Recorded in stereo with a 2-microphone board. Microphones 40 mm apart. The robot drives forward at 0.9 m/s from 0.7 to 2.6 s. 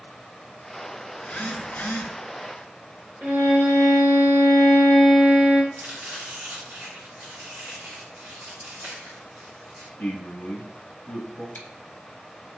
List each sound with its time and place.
1.1 s a phone buzzing: 35° left (ahead or behind), 1.0 m; by 2.1 s 45° left (ahead or behind), 0.8 m
3.2 s a violin: 55° right (ahead or behind), 1.3 m
5.7 s chopping: 80° right, 1.9 m
10.0 s a man speaking: 45° left (ahead or behind), 1.8 m
11.6 s chewing: 45° left (ahead or behind), 0.8 m